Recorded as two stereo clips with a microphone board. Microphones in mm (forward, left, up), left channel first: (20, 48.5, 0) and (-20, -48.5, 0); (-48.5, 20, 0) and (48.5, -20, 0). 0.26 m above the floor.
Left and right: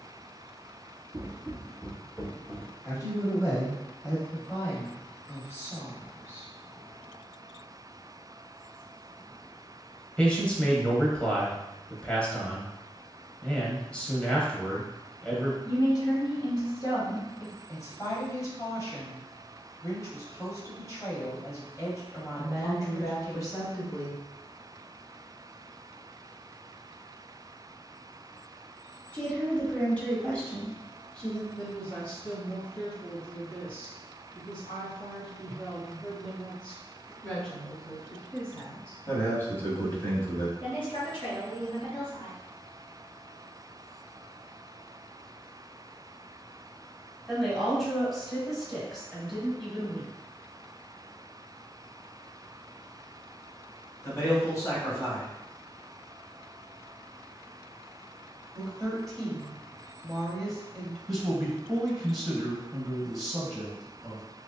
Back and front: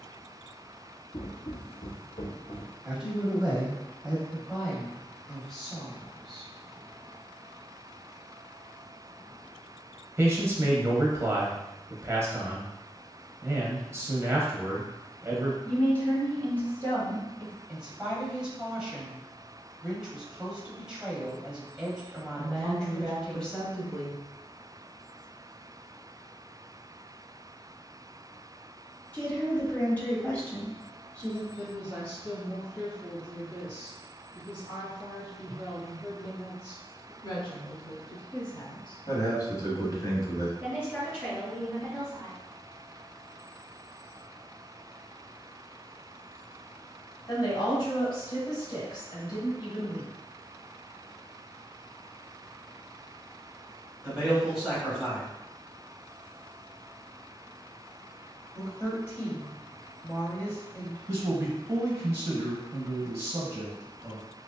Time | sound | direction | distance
1.1 | footsteps | straight behind | 0.5 m
2.9 | a man speaking | 50° left | 1.1 m
4.3 | a woman speaking | 75° left | 1.0 m
10.2 | a man speaking | straight ahead | 0.9 m
15.7 | a woman speaking | 90° left | 1.3 m
17.7 | a woman speaking | 55° left | 1.1 m
22.4 | a woman speaking | 80° left | 1.5 m
29.1 | a woman speaking | 120° left | 1.2 m
31.6 | a woman speaking | 85° left | 1.9 m
37.2 | a woman speaking | 145° left | 1.8 m
39.1 | a man speaking | 125° left | 1.2 m
40.6 | a woman speaking | 65° left | 2.0 m
47.3 | a woman speaking | 155° left | 1.4 m
54.0 | a man speaking | 55° left | 1.8 m
58.5 | a woman speaking | 145° left | 1.1 m
61.1 | a man speaking | 25° right | 1.1 m